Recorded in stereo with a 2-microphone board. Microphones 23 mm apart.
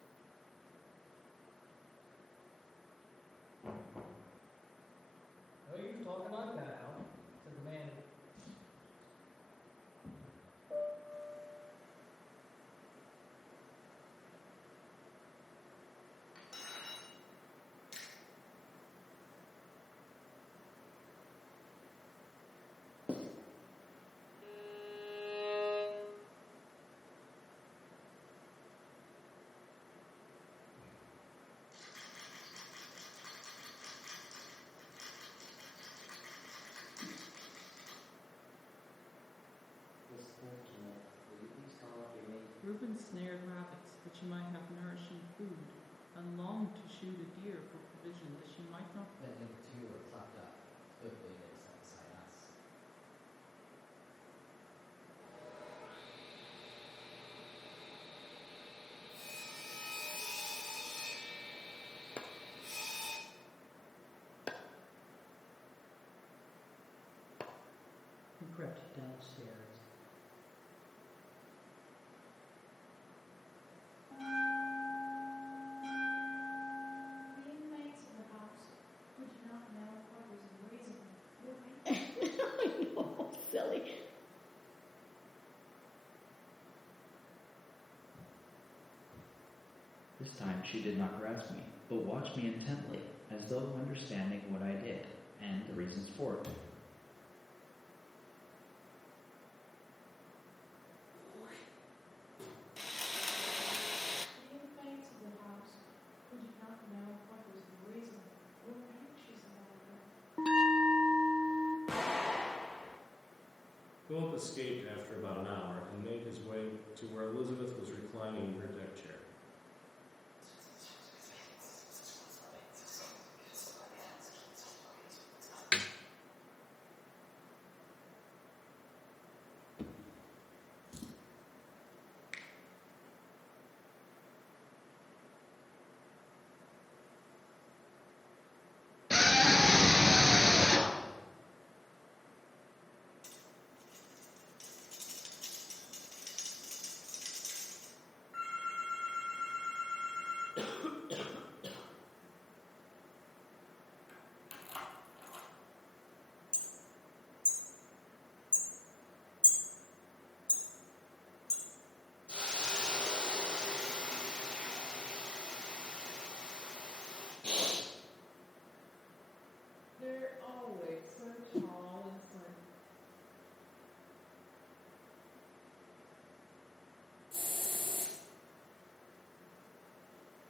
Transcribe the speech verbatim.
No use talking like that, Al, said the man. Reuben snared rabbits that she might have nourishing food, and longed to shoot a deer for provision that she might not. Then the two were clapped up, swiftly they sat beside us. He crept downstairs. Silly. This time she did not grasp me, but watched me intently, as though understanding what I did, and the reasons for it. Philip escaped after about an hour and made his way to where Elizabeth was reclining in her deck chair. They're always so tall and slim.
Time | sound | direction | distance
3.6 | knocking | 40° right (ahead or behind) | 2 m
5.7 | a man speaking | 45° right (ahead or behind) | 4 m
7.0 | a drawer | 35° left (ahead or behind) | 4 m
10.7 | a piano | 60° right (ahead or behind) | 1.7 m
16.4 | cutlery clinking | 30° right (ahead or behind) | 3 m
17.9 | chewing | 25° left (ahead or behind) | 2.5 m
23.1 | writing | 55° right (ahead or behind) | 2 m
24.4 | a violin | 60° right (ahead or behind) | 1.4 m
30.8 | ticking | 25° left (ahead or behind) | 7 m
37.0 | a whoosh | 40° left (ahead or behind) | 3.5 m
40.1 | a man speaking | 40° right (ahead or behind) | 3.5 m
42.6 | a woman speaking | 20° left (ahead or behind) | 1.2 m
49.2 | a man speaking | 10° left (ahead or behind) | 6 m
55.2 | sawing | centre (ahead or behind) | 3.5 m
62.2 | chopping | 50° left (ahead or behind) | 0.9 m
68.4 | a man speaking | 35° right (ahead or behind) | 1.4 m
74.1 | a bell | centre (ahead or behind) | 3 m
77.3 | a woman speaking | 5° right (ahead or behind) | 7 m
81.8 | a giggle | 40° left (ahead or behind) | 1.2 m
88.1 | footsteps | centre (ahead or behind) | 5.5 m
90.2 | a man speaking | 55° right (ahead or behind) | 2.5 m
96.4 | a thud | 25° left (ahead or behind) | 5 m
101.1 | throat clearing | 5° right (ahead or behind) | 5.5 m
102.8 | sawing | 15° left (ahead or behind) | 0.6 m
104.4 | a woman speaking | 25° right (ahead or behind) | 4.5 m
110.4 | a bell | 35° right (ahead or behind) | 0.6 m
111.9 | an explosion | 5° right (ahead or behind) | 2.5 m
114.1 | a man speaking | centre (ahead or behind) | 1.9 m
120.4 | whispering | centre (ahead or behind) | 5.5 m
125.7 | a snare drum | 40° left (ahead or behind) | 0.6 m
129.8 | a drawer | 5° right (ahead or behind) | 1.1 m
132.3 | a finger snap | 20° left (ahead or behind) | 1.2 m
139.1 | a scream | 20° right (ahead or behind) | 1.6 m
143.2 | cutlery clinking | 25° right (ahead or behind) | 1.6 m
148.3 | a phone ringing | 5° left (ahead or behind) | 5 m
150.6 | a cough | 35° right (ahead or behind) | 2.5 m
154.1 | keys jangling | 5° left (ahead or behind) | 1.9 m
156.5 | hammering | 35° left (ahead or behind) | 1.3 m
162.3 | a hiss | 45° left (ahead or behind) | 4 m
167.4 | breathing | 35° left (ahead or behind) | 1.4 m
170.0 | a woman speaking | 50° left (ahead or behind) | 2.5 m
171.5 | a whoosh | 25° left (ahead or behind) | 0.5 m
177.3 | a hiss | 5° left (ahead or behind) | 4 m